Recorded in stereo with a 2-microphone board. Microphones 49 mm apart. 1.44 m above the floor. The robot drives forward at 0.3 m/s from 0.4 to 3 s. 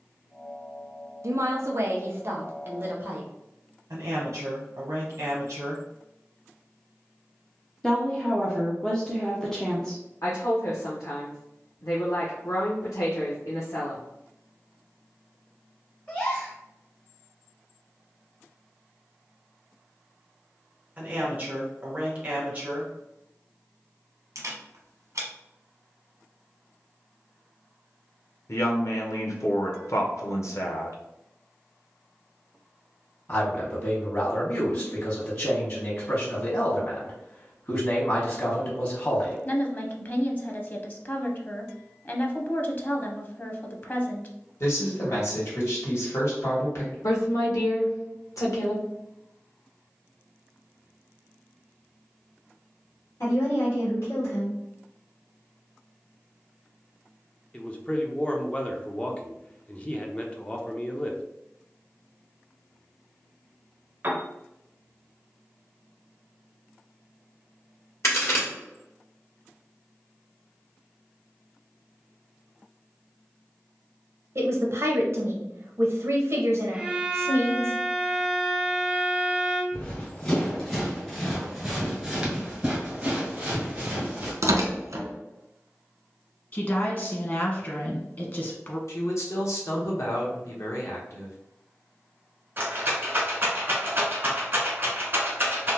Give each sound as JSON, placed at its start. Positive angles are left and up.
{"t": 1.2, "sound": "a woman speaking", "side_deg": -70, "distance_m": 0.6}
{"t": 3.9, "sound": "a man speaking", "side_deg": -70, "distance_m": 0.7}
{"t": 7.8, "sound": "a woman speaking", "side_deg": 10, "distance_m": 0.6}
{"t": 10.2, "sound": "a woman speaking", "side_deg": 75, "distance_m": 0.9}
{"t": 16.1, "sound": "a gasp", "side_deg": 25, "distance_m": 1.4}
{"t": 21.0, "sound": "a man speaking", "side_deg": -25, "distance_m": 1.1}
{"t": 24.4, "sound": "a camera shutter", "side_deg": -70, "distance_m": 0.8}
{"t": 28.5, "sound": "a woman speaking", "side_deg": 65, "distance_m": 0.8}
{"t": 33.3, "sound": "a man speaking", "side_deg": 55, "distance_m": 1.2}
{"t": 39.5, "sound": "a woman speaking", "side_deg": 35, "distance_m": 0.6}
{"t": 44.6, "sound": "a man speaking", "side_deg": 60, "distance_m": 1.5}
{"t": 47.0, "sound": "a woman speaking", "side_deg": 85, "distance_m": 1.1}
{"t": 53.2, "sound": "a woman speaking", "side_deg": 65, "distance_m": 1.5}
{"t": 57.5, "sound": "a man speaking", "side_deg": 20, "distance_m": 0.5}
{"t": 64.0, "sound": "a piano", "side_deg": -40, "distance_m": 0.7}
{"t": 68.0, "sound": "a crack", "side_deg": 65, "distance_m": 1.8}
{"t": 74.3, "sound": "a woman speaking", "side_deg": -50, "distance_m": 0.8}
{"t": 76.7, "sound": "a violin", "side_deg": -15, "distance_m": 0.6}
{"t": 79.7, "sound": "running footsteps", "side_deg": 25, "distance_m": 1.6}
{"t": 84.4, "sound": "tearing paper", "side_deg": -75, "distance_m": 0.8}
{"t": 86.5, "sound": "a woman speaking", "side_deg": 35, "distance_m": 0.9}
{"t": 88.9, "sound": "a man speaking", "side_deg": 65, "distance_m": 0.9}
{"t": 92.6, "sound": "a rattle", "side_deg": -35, "distance_m": 1.5}